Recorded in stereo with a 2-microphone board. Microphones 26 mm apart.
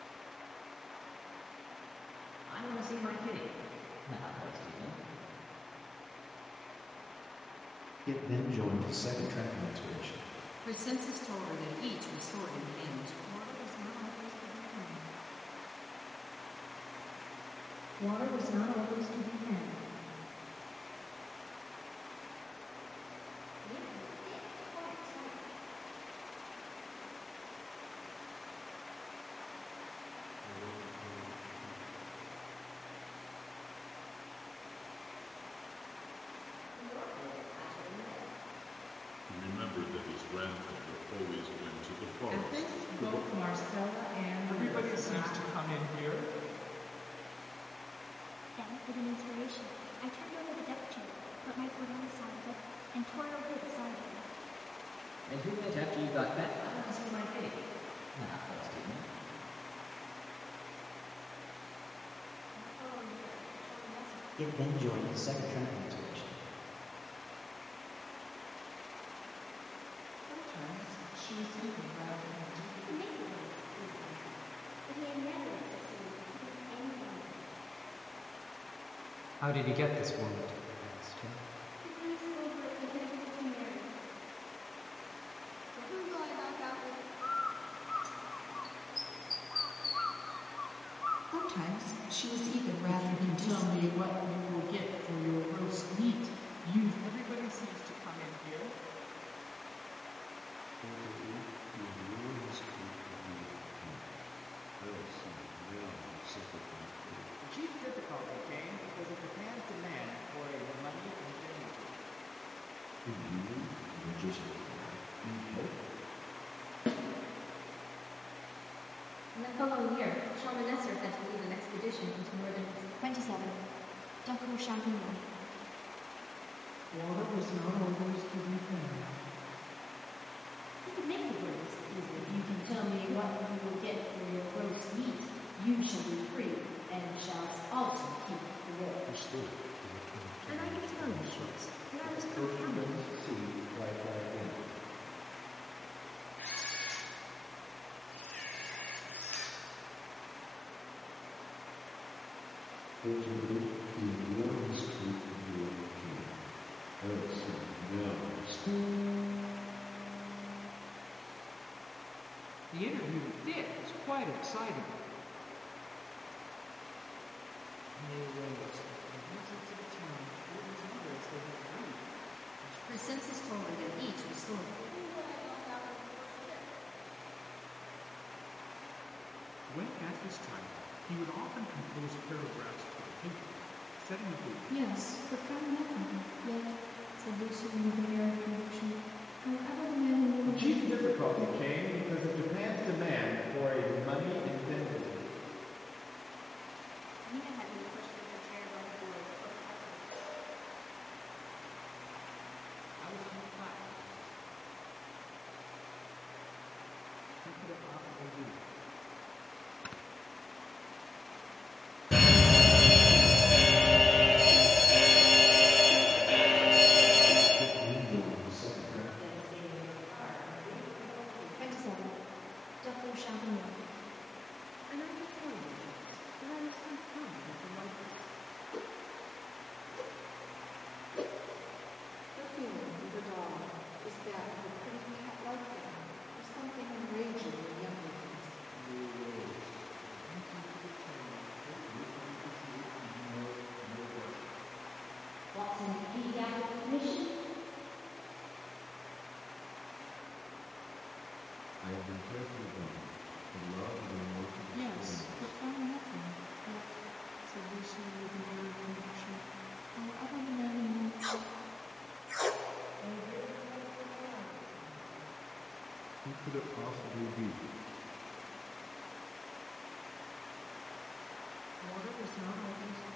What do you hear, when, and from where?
2.5 s a man speaking: 45° right (ahead or behind), 2.5 m; by 5.0 s 25° right (ahead or behind), 4.5 m
8.1 s a man speaking: 5° left (ahead or behind), 3 m
10.7 s a woman speaking: 45° left (ahead or behind), 1.9 m
13.3 s a woman speaking: 5° left (ahead or behind), 1.5 m
18.0 s a woman speaking: 30° right (ahead or behind), 3 m
23.6 s a woman speaking: 5° right (ahead or behind), 5.5 m
30.4 s a man speaking: 25° left (ahead or behind), 4 m
36.8 s a woman speaking: 30° right (ahead or behind), 4.5 m
39.3 s a man speaking: 35° right (ahead or behind), 1.6 m
42.3 s a woman speaking: 30° left (ahead or behind), 2.5 m
44.5 s a woman speaking: 20° right (ahead or behind), 1.4 m
48.6 s a woman speaking: 35° right (ahead or behind), 1.3 m
55.3 s a man speaking: 20° left (ahead or behind), 1.8 m
56.6 s a man speaking: 30° right (ahead or behind), 3 m
62.5 s a woman speaking: centre (ahead or behind), 5.5 m
64.4 s a man speaking: 25° left (ahead or behind), 3.5 m
70.3 s a woman speaking: 10° left (ahead or behind), 5.5 m
72.8 s a woman speaking: 65° right (ahead or behind), 2.5 m
79.4 s a man speaking: 20° right (ahead or behind), 1.2 m
81.8 s a woman speaking: 15° left (ahead or behind), 2.0 m
85.8 s a woman speaking: 30° right (ahead or behind), 1.4 m
87.2 s a bird: 35° left (ahead or behind), 0.8 m
91.3 s a woman speaking: 30° right (ahead or behind), 1.5 m
92.9 s a woman speaking: 10° right (ahead or behind), 2.5 m
97.0 s a woman speaking: 20° left (ahead or behind), 1.0 m
100.8 s a man speaking: 35° left (ahead or behind), 1.2 m
107.4 s a man speaking: centre (ahead or behind), 1.1 m
113.0 s a man speaking: 5° left (ahead or behind), 3 m
116.9 s a snare drum: 50° right (ahead or behind), 1.6 m
119.3 s a woman speaking: 10° left (ahead or behind), 3 m
123.0 s a woman speaking: 20° left (ahead or behind), 1.1 m
126.9 s a woman speaking: 15° left (ahead or behind), 4 m
130.9 s a woman speaking: 30° left (ahead or behind), 1.4 m
132.2 s a woman speaking: 50° right (ahead or behind), 3.5 m
139.1 s a man speaking: 40° left (ahead or behind), 1.6 m
140.5 s a woman speaking: 25° left (ahead or behind), 1.6 m
142.0 s a man speaking: 60° right (ahead or behind), 3 m
146.4 s a camera shutter: 65° left (ahead or behind), 1.5 m
153.0 s a man speaking: 55° right (ahead or behind), 3.5 m
158.7 s a guitar: 30° left (ahead or behind), 1.6 m
162.7 s a woman speaking: 30° left (ahead or behind), 1.2 m
167.9 s a man speaking: 35° right (ahead or behind), 1.5 m
172.9 s a woman speaking: 40° left (ahead or behind), 2 m
174.8 s a woman speaking: 65° right (ahead or behind), 4 m
179.7 s a man speaking: 35° right (ahead or behind), 1.4 m
184.7 s a woman speaking: 35° left (ahead or behind), 2 m
190.5 s a man speaking: 45° left (ahead or behind), 2 m
197.3 s a woman speaking: 25° right (ahead or behind), 1.4 m
200.1 s a cowbell: 70° right (ahead or behind), 3.5 m
203.0 s a man speaking: 35° right (ahead or behind), 1.8 m
207.4 s a man speaking: 5° right (ahead or behind), 1.0 m
209.8 s snoring: 45° left (ahead or behind), 0.5 m
212.1 s a fire alarm: 20° left (ahead or behind), 3.5 m
217.6 s a man speaking: 30° right (ahead or behind), 4 m
219.2 s a woman speaking: 75° right (ahead or behind), 5.5 m
221.6 s a woman speaking: 20° right (ahead or behind), 3 m
224.9 s a woman speaking: 60° right (ahead or behind), 2.5 m
228.7 s a whoosh: 45° left (ahead or behind), 0.7 m
232.4 s a woman speaking: 35° left (ahead or behind), 2 m
238.7 s a man speaking: 40° right (ahead or behind), 1.9 m
241.9 s a man speaking: 60° right (ahead or behind), 3 m
245.5 s a woman speaking: 60° right (ahead or behind), 3 m
251.8 s a man speaking: 25° left (ahead or behind), 1.9 m
254.7 s a woman speaking: 25° right (ahead or behind), 1.1 m
261.2 s tape being pulled: 30° left (ahead or behind), 0.8 m
263.0 s a woman speaking: 50° left (ahead or behind), 3 m
266.2 s a man speaking: 5° right (ahead or behind), 1.1 m
271.8 s a woman speaking: 45° left (ahead or behind), 1.5 m